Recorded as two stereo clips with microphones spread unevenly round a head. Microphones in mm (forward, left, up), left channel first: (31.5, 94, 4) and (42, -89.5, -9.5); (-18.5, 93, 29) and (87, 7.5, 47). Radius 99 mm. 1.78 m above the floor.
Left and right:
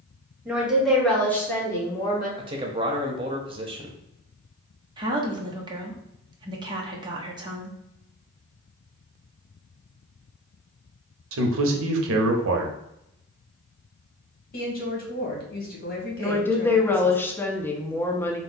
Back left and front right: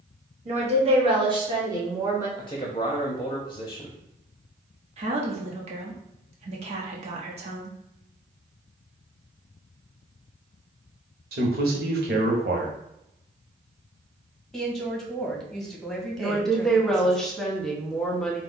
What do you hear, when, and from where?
0.5 s a woman speaking: 5° right, 1.6 m; by 2.3 s 30° left, 2 m
2.4 s a man speaking: 150° right, 0.6 m
5.0 s a woman speaking: 20° right, 0.9 m
11.3 s a man speaking: 80° right, 0.8 m
14.5 s a woman speaking: 55° left, 1.7 m
16.2 s a woman speaking: 40° left, 0.7 m